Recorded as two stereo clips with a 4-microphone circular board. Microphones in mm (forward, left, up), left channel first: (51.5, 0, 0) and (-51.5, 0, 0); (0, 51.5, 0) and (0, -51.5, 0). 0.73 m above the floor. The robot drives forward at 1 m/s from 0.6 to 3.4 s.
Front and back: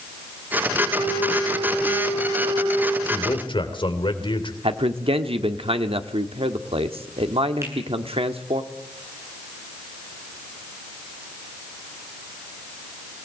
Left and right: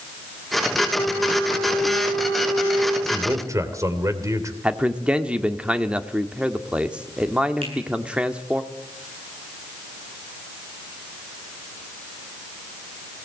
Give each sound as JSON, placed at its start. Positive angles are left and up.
{"t": 0.9, "sound": "a flute", "azimuth_deg": 160, "distance_m": 3.5}
{"t": 3.0, "sound": "a man speaking", "azimuth_deg": -30, "distance_m": 3.0}
{"t": 4.6, "sound": "a man speaking", "azimuth_deg": -170, "distance_m": 1.4}
{"t": 7.6, "sound": "a finger snap", "azimuth_deg": -115, "distance_m": 9.5}